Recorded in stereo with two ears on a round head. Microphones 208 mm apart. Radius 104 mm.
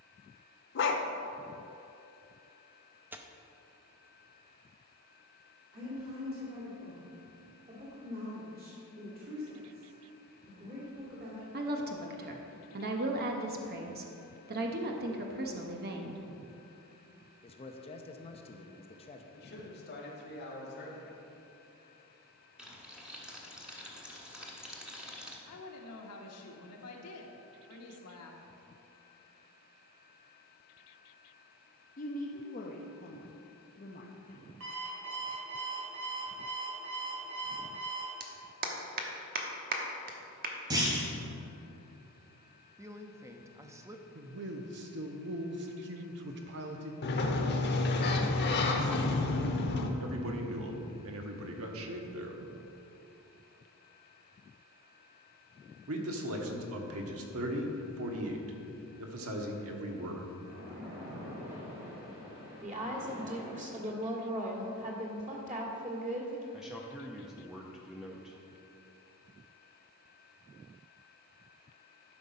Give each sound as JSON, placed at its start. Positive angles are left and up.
{"t": 0.8, "sound": "a dog barking", "side_deg": 55, "distance_m": 0.8}
{"t": 3.1, "sound": "tearing paper", "side_deg": -10, "distance_m": 0.6}
{"t": 5.7, "sound": "a woman speaking", "side_deg": -40, "distance_m": 2.5}
{"t": 11.5, "sound": "a woman speaking", "side_deg": -45, "distance_m": 0.8}
{"t": 17.4, "sound": "a man speaking", "side_deg": 25, "distance_m": 0.7}
{"t": 19.3, "sound": "a man speaking", "side_deg": 45, "distance_m": 2.0}
{"t": 22.6, "sound": "frying", "side_deg": -5, "distance_m": 1.3}
{"t": 25.5, "sound": "a woman speaking", "side_deg": 75, "distance_m": 1.5}
{"t": 32.0, "sound": "a woman speaking", "side_deg": 35, "distance_m": 0.7}
{"t": 34.6, "sound": "an alarm clock", "side_deg": -70, "distance_m": 3.5}
{"t": 38.2, "sound": "a clap", "side_deg": -40, "distance_m": 1.1}
{"t": 40.7, "sound": "a clunk", "side_deg": -20, "distance_m": 1.9}
{"t": 42.8, "sound": "a man speaking", "side_deg": -15, "distance_m": 0.7}
{"t": 44.1, "sound": "a man speaking", "side_deg": -50, "distance_m": 0.7}
{"t": 47.0, "sound": "a sliding door", "side_deg": 50, "distance_m": 0.9}
{"t": 50.0, "sound": "a man speaking", "side_deg": -65, "distance_m": 1.2}
{"t": 55.9, "sound": "a man speaking", "side_deg": -65, "distance_m": 1.3}
{"t": 60.5, "sound": "a splash", "side_deg": -55, "distance_m": 2.5}
{"t": 62.6, "sound": "a woman speaking", "side_deg": -30, "distance_m": 1.7}
{"t": 66.5, "sound": "a man speaking", "side_deg": 0, "distance_m": 0.6}